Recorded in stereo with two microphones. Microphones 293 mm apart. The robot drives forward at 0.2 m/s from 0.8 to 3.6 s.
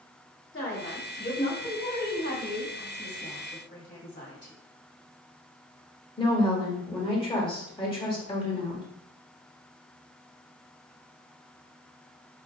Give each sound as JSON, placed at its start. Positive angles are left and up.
{"t": 0.5, "sound": "a woman speaking", "side_deg": 40, "distance_m": 1.4}
{"t": 6.2, "sound": "a woman speaking", "side_deg": 15, "distance_m": 1.0}